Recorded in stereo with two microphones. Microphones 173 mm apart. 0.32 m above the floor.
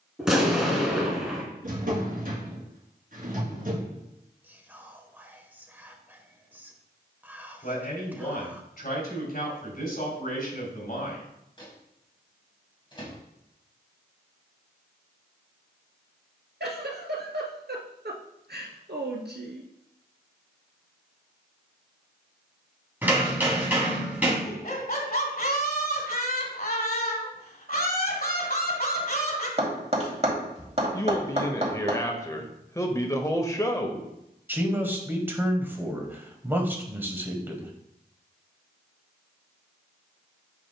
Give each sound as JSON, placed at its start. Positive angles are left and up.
{"t": 0.2, "sound": "an explosion", "side_deg": -5, "distance_m": 1.9}
{"t": 1.6, "sound": "a drawer", "side_deg": -55, "distance_m": 1.9}
{"t": 4.4, "sound": "whispering", "side_deg": -10, "distance_m": 0.8}
{"t": 7.6, "sound": "a man speaking", "side_deg": 60, "distance_m": 3.5}
{"t": 11.6, "sound": "a microwave", "side_deg": 25, "distance_m": 2.0}
{"t": 16.6, "sound": "a giggle", "side_deg": -80, "distance_m": 1.2}
{"t": 23.0, "sound": "hammering", "side_deg": -10, "distance_m": 2.5}
{"t": 24.4, "sound": "laughter", "side_deg": 55, "distance_m": 2.5}
{"t": 29.6, "sound": "tapping", "side_deg": -40, "distance_m": 2.0}
{"t": 30.9, "sound": "a man speaking", "side_deg": 20, "distance_m": 0.9}
{"t": 34.5, "sound": "a man speaking", "side_deg": -10, "distance_m": 1.3}